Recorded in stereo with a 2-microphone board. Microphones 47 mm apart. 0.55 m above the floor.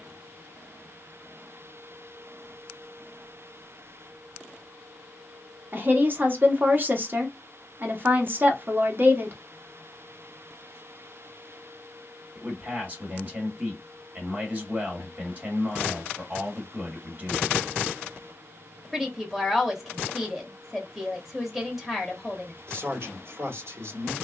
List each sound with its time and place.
5.7 s a woman speaking: 45° right (ahead or behind), 0.9 m
12.3 s a man speaking: 30° right (ahead or behind), 1.3 m
18.9 s a woman speaking: 5° right (ahead or behind), 1.1 m
22.7 s a man speaking: 65° right (ahead or behind), 1.3 m